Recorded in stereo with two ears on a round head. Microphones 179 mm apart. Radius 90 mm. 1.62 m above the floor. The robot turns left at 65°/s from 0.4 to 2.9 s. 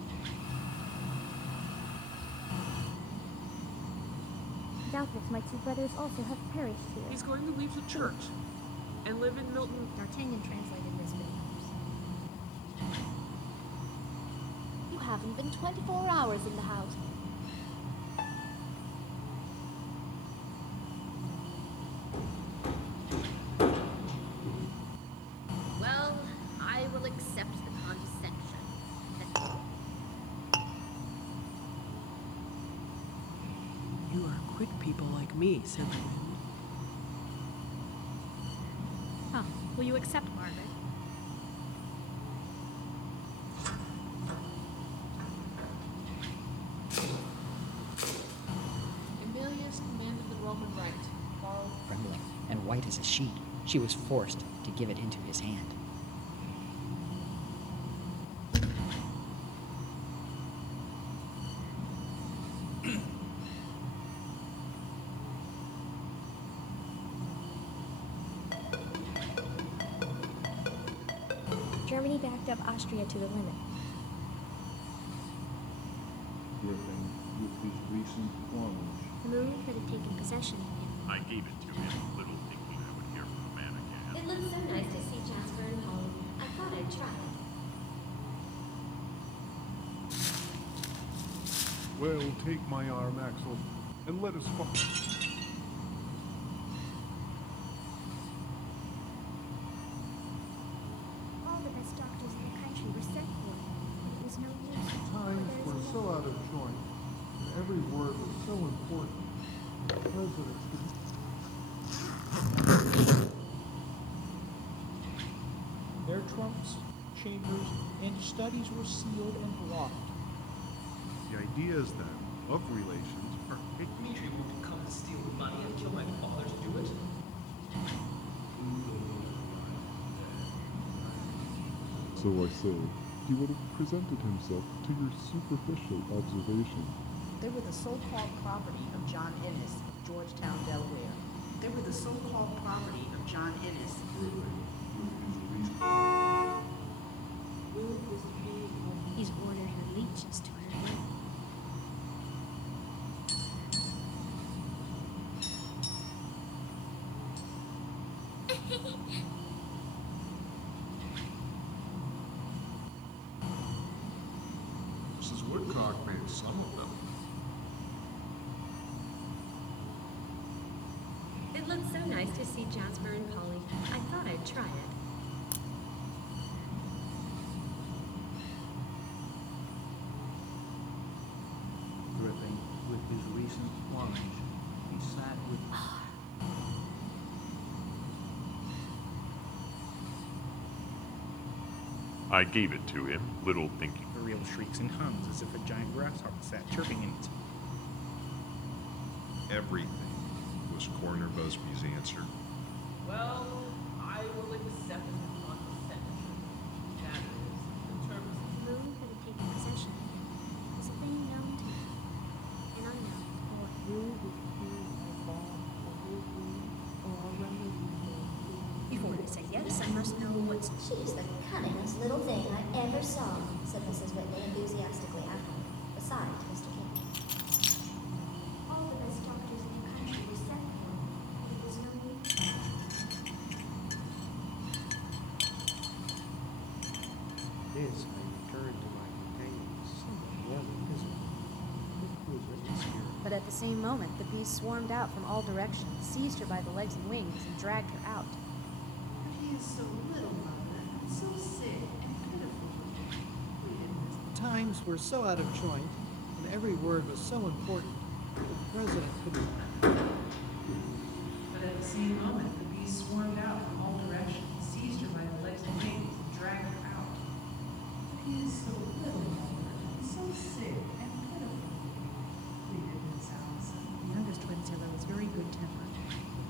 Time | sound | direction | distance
4.9 | a woman speaking | 10° left (ahead or behind) | 0.5 m
7.1 | a woman speaking | 65° right (ahead or behind) | 1.5 m
10.0 | a woman speaking | 45° left (ahead or behind) | 2 m
14.9 | a woman speaking | 25° right (ahead or behind) | 1.2 m
18.2 | a piano | 40° left (ahead or behind) | 1.5 m
22.1 | hammering | 30° left (ahead or behind) | 1.8 m
25.8 | a woman speaking | 50° right (ahead or behind) | 1.6 m
29.4 | a clink | 20° right (ahead or behind) | 0.9 m
34.1 | a woman speaking | 75° left (ahead or behind) | 0.6 m
39.3 | a woman speaking | 55° left (ahead or behind) | 0.7 m
43.4 | a cupboard door | 65° right (ahead or behind) | 2.5 m
46.9 | chopping | 80° left | 8 m
49.2 | a woman speaking | 25° right (ahead or behind) | 3.5 m
51.9 | a man speaking | 30° right (ahead or behind) | 1.0 m
58.5 | a thud | 20° left (ahead or behind) | 2.5 m
62.8 | throat clearing | 45° left (ahead or behind) | 1.3 m
68.5 | a ringtone | 80° left | 4.5 m
71.9 | a woman speaking | 30° left (ahead or behind) | 1.0 m
76.6 | a man speaking | 40° left (ahead or behind) | 2 m
79.2 | a woman speaking | 55° right (ahead or behind) | 1.2 m
81.1 | a man speaking | 75° right (ahead or behind) | 1.7 m
84.1 | a woman speaking | 25° left (ahead or behind) | 6 m
90.1 | footsteps | 55° left (ahead or behind) | 4 m
92.0 | a man speaking | 10° right (ahead or behind) | 1.3 m
94.7 | dishes clattering | 35° right (ahead or behind) | 2 m
101.5 | a woman speaking | 55° right (ahead or behind) | 2 m
104.9 | a man speaking | 25° left (ahead or behind) | 2.0 m
109.9 | a zipper | 65° left (ahead or behind) | 0.9 m
116.0 | a man speaking | 25° right (ahead or behind) | 2.0 m
121.3 | a man speaking | 70° left (ahead or behind) | 1.0 m
124.0 | a man speaking | 65° left (ahead or behind) | 7.5 m
128.6 | a man speaking | 85° left | 7 m
132.2 | a man speaking | 35° left (ahead or behind) | 0.5 m
137.4 | a woman speaking | 20° left (ahead or behind) | 2.5 m
141.6 | a woman speaking | 75° left (ahead or behind) | 5 m
144.1 | a man speaking | 20° left (ahead or behind) | 6.5 m
145.8 | a car horn | 70° left (ahead or behind) | 9 m
147.7 | a woman speaking | 20° right (ahead or behind) | 5.5 m
149.2 | a woman speaking | 70° left (ahead or behind) | 1.6 m
153.3 | tapping | 30° left (ahead or behind) | 7.5 m
158.5 | a giggle | 55° left (ahead or behind) | 1.2 m
165.2 | a man speaking | 85° right | 3 m
171.5 | a woman speaking | 50° right (ahead or behind) | 3 m
175.5 | a crack | 10° left (ahead or behind) | 1.2 m
182.2 | a man speaking | 80° left | 1.6 m
185.7 | whispering | 30° right (ahead or behind) | 1.4 m
192.3 | a man speaking | 5° left (ahead or behind) | 0.8 m
194.1 | a man speaking | 50° left (ahead or behind) | 1.0 m
199.5 | a man speaking | 65° left (ahead or behind) | 1.4 m
203.0 | a woman speaking | 5° left (ahead or behind) | 9.5 m
208.6 | a woman speaking | 65° right (ahead or behind) | 1.6 m
213.8 | a woman speaking | 15° left (ahead or behind) | 1.9 m
218.9 | a woman speaking | 50° right (ahead or behind) | 4.5 m
220.8 | a woman speaking | 20° left (ahead or behind) | 9.5 m
226.9 | keys jangling | 25° left (ahead or behind) | 1.6 m
228.7 | a woman speaking | 80° left | 8 m
232.2 | a clink | 30° left (ahead or behind) | 1.7 m
237.6 | a man speaking | 55° left (ahead or behind) | 2 m
243.2 | a woman speaking | 15° right (ahead or behind) | 1.2 m
249.2 | a woman speaking | 85° left | 6 m
254.3 | a man speaking | 30° right (ahead or behind) | 1.5 m
258.4 | hammering | 60° left (ahead or behind) | 3.5 m
261.5 | a woman speaking | 60° left (ahead or behind) | 9 m
268.1 | a woman speaking | 15° right (ahead or behind) | 10 m
274.0 | a woman speaking | 50° right (ahead or behind) | 2.5 m